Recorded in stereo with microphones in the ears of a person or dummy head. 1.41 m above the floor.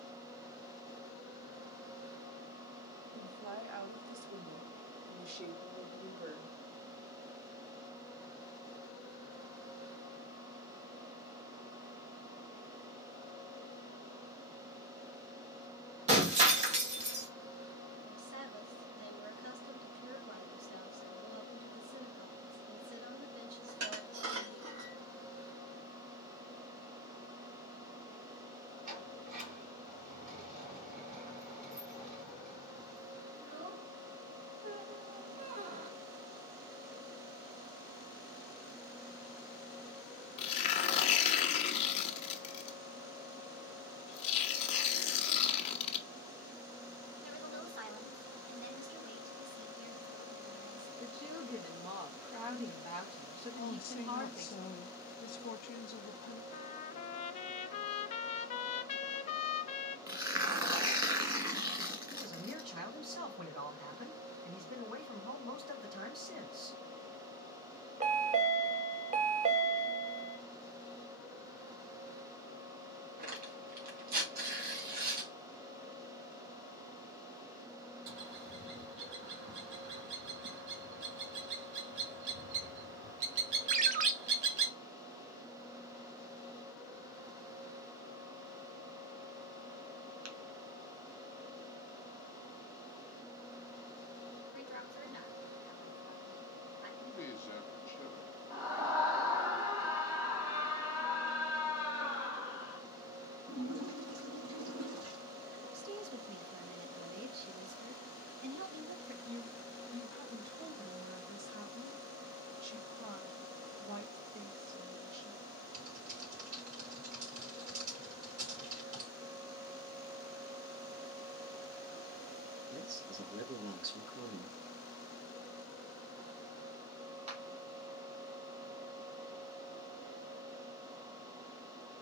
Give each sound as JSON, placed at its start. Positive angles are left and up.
{"t": 3.1, "sound": "a woman speaking", "side_deg": -80, "distance_m": 2.5}
{"t": 16.1, "sound": "breaking glass", "side_deg": -35, "distance_m": 1.9}
{"t": 18.1, "sound": "a woman speaking", "side_deg": -75, "distance_m": 4.0}
{"t": 23.7, "sound": "dishes clattering", "side_deg": -75, "distance_m": 2.0}
{"t": 28.9, "sound": "a sliding door", "side_deg": -45, "distance_m": 3.5}
{"t": 33.3, "sound": "a child speaking", "side_deg": -40, "distance_m": 1.9}
{"t": 34.6, "sound": "a squeak", "side_deg": -35, "distance_m": 0.8}
{"t": 40.4, "sound": "tearing paper", "side_deg": 35, "distance_m": 1.3}
{"t": 47.2, "sound": "a woman speaking", "side_deg": -55, "distance_m": 3.5}
{"t": 51.0, "sound": "a woman speaking", "side_deg": -30, "distance_m": 2.0}
{"t": 53.5, "sound": "a woman speaking", "side_deg": 45, "distance_m": 0.7}
{"t": 56.5, "sound": "a trumpet", "side_deg": 35, "distance_m": 0.8}
{"t": 60.1, "sound": "tearing paper", "side_deg": -20, "distance_m": 1.5}
{"t": 62.1, "sound": "a man speaking", "side_deg": -55, "distance_m": 4.0}
{"t": 68.0, "sound": "a chime", "side_deg": -35, "distance_m": 0.9}
{"t": 73.2, "sound": "tearing paper", "side_deg": -55, "distance_m": 2.5}
{"t": 78.1, "sound": "a bird", "side_deg": -60, "distance_m": 1.5}
{"t": 83.7, "sound": "a ringtone", "side_deg": -40, "distance_m": 0.7}
{"t": 90.2, "sound": "tapping", "side_deg": -80, "distance_m": 1.6}
{"t": 94.5, "sound": "a woman speaking", "side_deg": -60, "distance_m": 4.0}
{"t": 97.0, "sound": "a man speaking", "side_deg": 15, "distance_m": 1.3}
{"t": 98.5, "sound": "a scream", "side_deg": -15, "distance_m": 1.3}
{"t": 103.5, "sound": "a splash", "side_deg": -85, "distance_m": 1.6}
{"t": 105.5, "sound": "a woman speaking", "side_deg": -60, "distance_m": 1.5}
{"t": 109.2, "sound": "a woman speaking", "side_deg": -60, "distance_m": 3.5}
{"t": 115.7, "sound": "typing on a keyboard", "side_deg": -50, "distance_m": 3.5}
{"t": 122.7, "sound": "a man speaking", "side_deg": -70, "distance_m": 2.5}
{"t": 127.3, "sound": "a clap", "side_deg": -35, "distance_m": 2.0}